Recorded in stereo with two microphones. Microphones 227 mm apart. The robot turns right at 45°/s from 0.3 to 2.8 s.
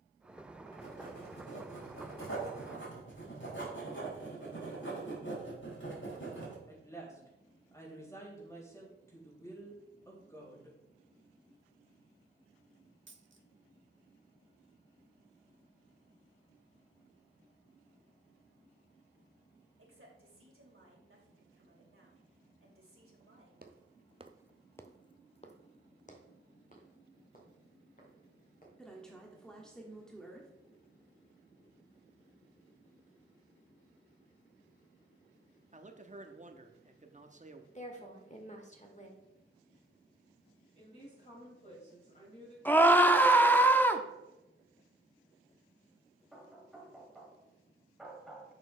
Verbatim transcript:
At last, I resigned myself to the will of God. Except deceit and lying, nothing can come of it now. And deceit and lying. Could I try the flash signal to Earth? I looked at her in wonder and could not say a word. Therefore, it must have lived. In these common places, I knew that... Ah!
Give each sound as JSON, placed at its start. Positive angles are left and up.
{"t": 0.7, "sound": "writing", "azimuth_deg": 25, "distance_m": 3.5}
{"t": 6.7, "sound": "a woman speaking", "side_deg": 15, "distance_m": 3.5}
{"t": 13.1, "sound": "a dropped coin", "side_deg": -60, "distance_m": 0.8}
{"t": 19.8, "sound": "a woman speaking", "side_deg": -65, "distance_m": 3.0}
{"t": 23.6, "sound": "footsteps", "side_deg": -45, "distance_m": 0.9}
{"t": 28.8, "sound": "a woman speaking", "side_deg": 5, "distance_m": 1.5}
{"t": 35.7, "sound": "a man speaking", "side_deg": -35, "distance_m": 0.9}
{"t": 37.8, "sound": "a woman speaking", "side_deg": 30, "distance_m": 1.7}
{"t": 40.8, "sound": "a woman speaking", "side_deg": 30, "distance_m": 2.5}
{"t": 42.6, "sound": "a scream", "side_deg": 10, "distance_m": 0.9}
{"t": 46.3, "sound": "knocking", "side_deg": 0, "distance_m": 1.7}